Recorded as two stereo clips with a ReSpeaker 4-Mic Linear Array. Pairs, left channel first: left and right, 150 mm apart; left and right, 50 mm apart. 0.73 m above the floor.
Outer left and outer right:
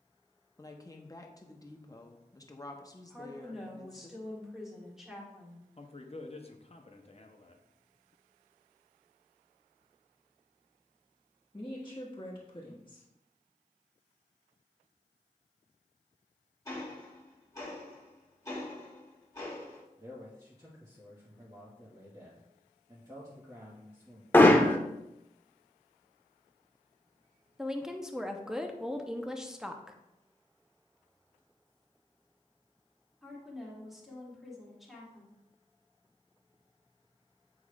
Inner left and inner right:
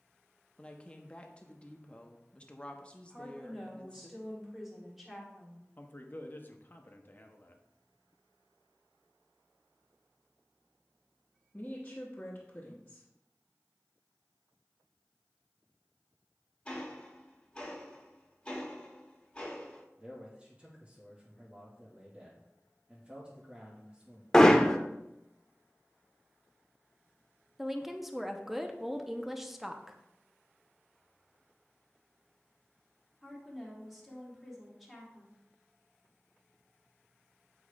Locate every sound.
0.6 s a woman speaking: 25° left (ahead or behind), 0.7 m
3.1 s a woman speaking: 5° right (ahead or behind), 1.8 m
5.8 s a man speaking: 45° left (ahead or behind), 0.7 m
11.5 s a woman speaking: 30° left (ahead or behind), 1.2 m
16.6 s ticking: 20° left (ahead or behind), 1.6 m
20.0 s a man speaking: 25° right (ahead or behind), 1.2 m
24.3 s hammering: 15° left (ahead or behind), 0.5 m
27.6 s a woman speaking: 5° right (ahead or behind), 0.6 m
33.2 s a woman speaking: centre (ahead or behind), 1.8 m